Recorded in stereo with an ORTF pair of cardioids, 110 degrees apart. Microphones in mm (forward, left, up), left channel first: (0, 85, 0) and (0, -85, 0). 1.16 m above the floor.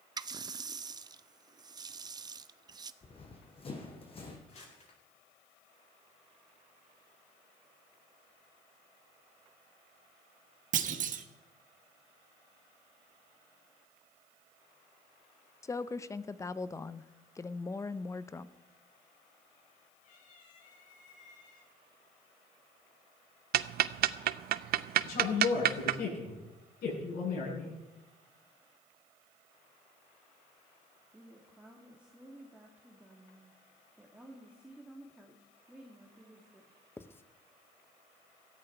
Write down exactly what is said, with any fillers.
So Grushenka babbled on, getting more and more drunk. Shall be yours for the taking, if you will marry me. We will climb slowly back to the dining room, where Ellen was seated on the couch, waiting on Peter's lips.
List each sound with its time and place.
0.2 s a running tap: 25° right, 0.6 m
3.0 s running footsteps: 35° left, 3.5 m
4.5 s crumpling: 40° left, 8 m
10.7 s a clunk: 50° right, 1.3 m
15.6 s a woman speaking: 15° left, 0.7 m
20.0 s a cat meowing: 50° left, 5 m
23.5 s ticking: 65° right, 0.7 m
25.0 s a woman speaking: 65° left, 9.5 m
31.1 s a woman speaking: 5° right, 2 m
37.0 s writing: 10° left, 0.6 m